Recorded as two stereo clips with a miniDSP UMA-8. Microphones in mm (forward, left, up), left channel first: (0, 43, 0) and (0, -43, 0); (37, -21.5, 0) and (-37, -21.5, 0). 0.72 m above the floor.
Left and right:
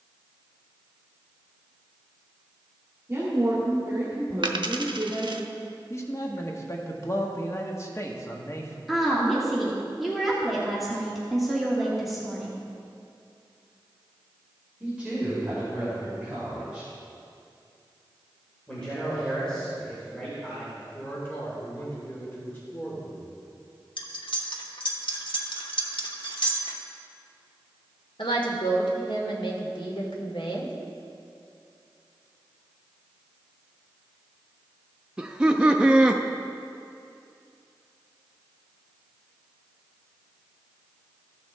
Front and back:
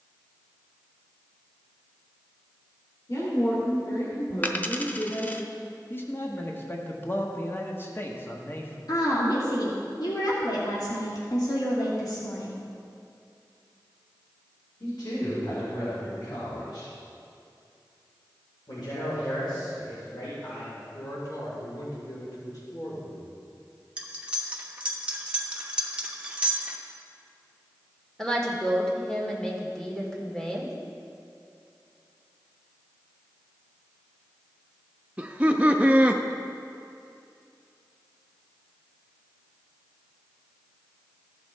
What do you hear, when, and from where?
3.1 s a woman speaking: 35° right, 2.0 m
4.4 s a dropped coin: 65° right, 0.7 m
5.9 s a man speaking: 45° left, 1.0 m
8.9 s a woman speaking: straight ahead, 1.6 m
14.8 s a woman speaking: 10° right, 3 m
18.7 s a man speaking: 10° left, 3 m
20.8 s a man speaking: 25° left, 2 m
24.0 s cutlery clinking: 105° left, 1.0 m
28.2 s a woman speaking: 80° left, 1.9 m
35.2 s laughter: 145° right, 0.5 m